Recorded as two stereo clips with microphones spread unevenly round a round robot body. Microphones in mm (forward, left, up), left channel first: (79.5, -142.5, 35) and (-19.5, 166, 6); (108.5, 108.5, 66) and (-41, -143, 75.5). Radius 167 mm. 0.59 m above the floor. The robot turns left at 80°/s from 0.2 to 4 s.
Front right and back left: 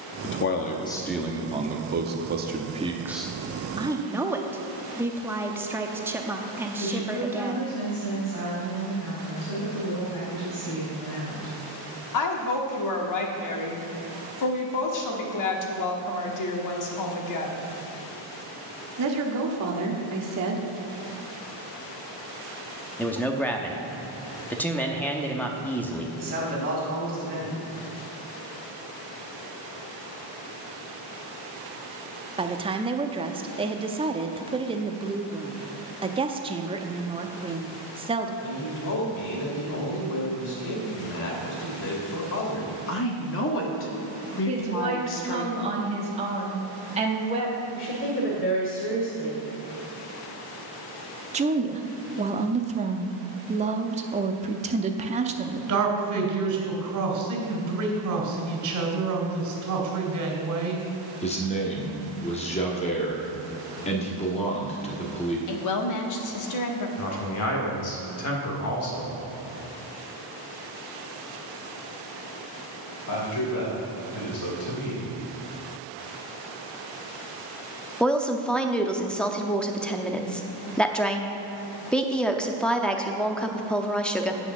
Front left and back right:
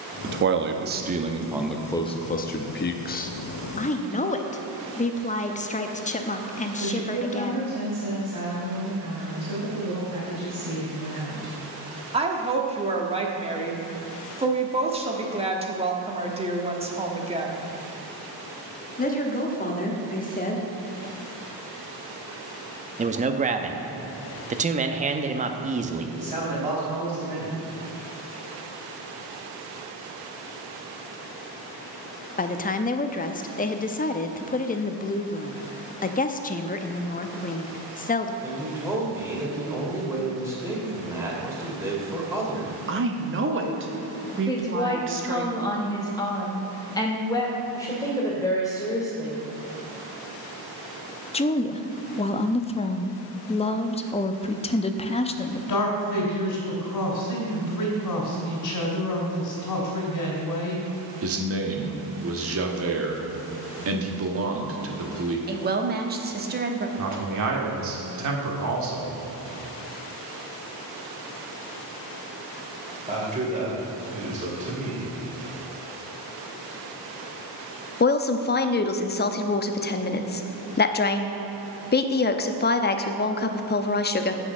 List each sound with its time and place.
0.2 s a man speaking: 95° right, 0.6 m; by 3.3 s 15° left, 0.6 m
3.8 s a woman speaking: 65° left, 0.7 m; by 7.7 s 45° left, 0.7 m
6.8 s a woman speaking: 105° right, 3.5 m
12.1 s a woman speaking: 55° right, 1.3 m
19.0 s a woman speaking: 115° left, 1.3 m
23.0 s a man speaking: 160° right, 0.7 m
26.2 s a man speaking: 170° left, 3.5 m
32.4 s a woman speaking: 65° left, 0.6 m
38.4 s a man speaking: 40° right, 3 m
42.9 s a woman speaking: 105° right, 1.2 m
44.5 s a woman speaking: 115° left, 1.2 m
47.7 s a woman speaking: 20° right, 2 m
51.3 s a woman speaking: 95° left, 0.6 m
55.7 s a man speaking: 80° left, 3 m
61.2 s a man speaking: 145° right, 1.4 m
65.5 s a woman speaking: 70° right, 1.2 m
67.0 s a man speaking: 115° right, 1.9 m
73.1 s a man speaking: 55° right, 2.5 m
78.0 s a woman speaking: 20° left, 0.7 m